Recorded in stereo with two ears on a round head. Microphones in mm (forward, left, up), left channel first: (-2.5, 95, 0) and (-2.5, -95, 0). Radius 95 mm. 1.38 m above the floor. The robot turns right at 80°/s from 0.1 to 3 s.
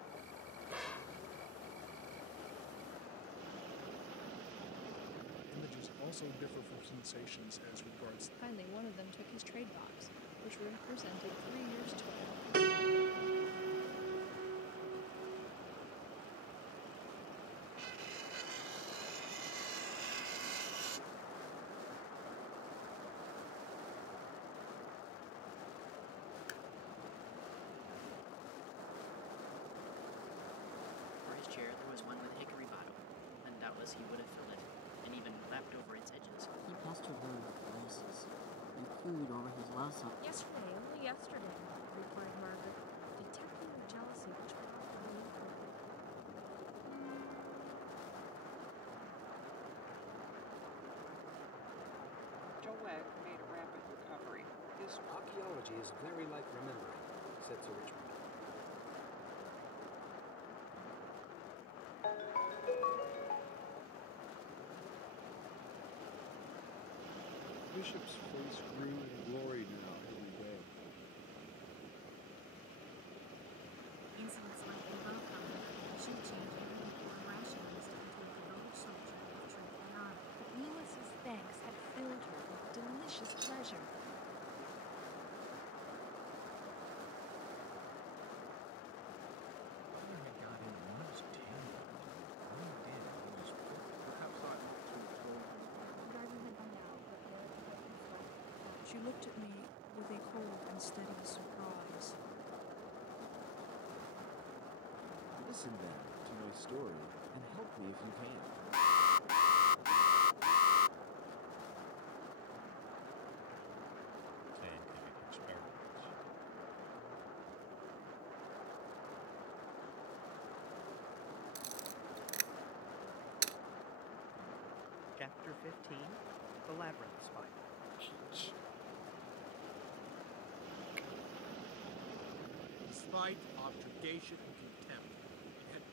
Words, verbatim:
Images also differ from sensations as regards. Finally, one of them took his trade box, which represented three years' toil. Chair, there was one with a hickory bottom, and doubtless he would have filled it, and even lapped over its edges. He pestered him with voices, and cooed over his love-song. Yesterday, only yesterday, replied Margaret, detecting the jealousy which brought beneath her. Joab made a rapid recovery. His archaeology is very like remembering, said Sir Richmond. Bishop's face grew in glory now every day. Insolence like the welcome should change every poor rationalist into a devoted soldier of truth and honor. But Lewis's thanks had filled her with delicious pleasure. Whether he got in much tangle, all he did was perhaps ought not to have told him. Regarding him now, she looked at me with a cold and steady surprise. Listen then to my story and help me if you can. Scientific experiments. Chapter fifteen, The Labyrinth Spider. H. Despite objurgation and contempt, it had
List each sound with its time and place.
0.7 s a gunshot: 10° right; by 1.2 s 30° left
5.5 s a man speaking: 55° left (ahead or behind)
8.4 s a woman speaking: 35° left (ahead or behind)
12.5 s a piano: 45° right (ahead or behind)
17.8 s cutlery clinking: 60° right (ahead or behind)
26.5 s tapping: 60° left (ahead or behind)
31.3 s a man speaking: 75° left (ahead or behind)
36.7 s a man speaking: 20° left (ahead or behind)
40.2 s a woman speaking: 70° left (ahead or behind)
46.7 s a piano: 75° left (ahead or behind)
52.6 s a woman speaking: 5° right (ahead or behind)
55.1 s a man speaking: 10° left (ahead or behind)
62.0 s a ringtone: 35° left (ahead or behind)
67.7 s a man speaking: 35° left (ahead or behind)
74.2 s a woman speaking: 65° right (ahead or behind)
80.4 s a woman speaking: centre (ahead or behind)
83.2 s a clink: 20° right (ahead or behind)
89.9 s a man speaking: 60° right (ahead or behind)
94.1 s a man speaking: 80° right
96.0 s a woman speaking: 25° right (ahead or behind)
98.8 s a woman speaking: 50° left (ahead or behind)
105.4 s a man speaking: 20° right (ahead or behind)
108.7 s an alarm: 45° left (ahead or behind)
114.5 s a man speaking: 40° right (ahead or behind)
121.5 s a camera shutter: 75° right (ahead or behind)
125.2 s a man speaking: 5° left (ahead or behind)
128.0 s whispering: 25° left (ahead or behind)
131.0 s a finger snap: 10° right (ahead or behind)
132.9 s a man speaking: 65° right (ahead or behind)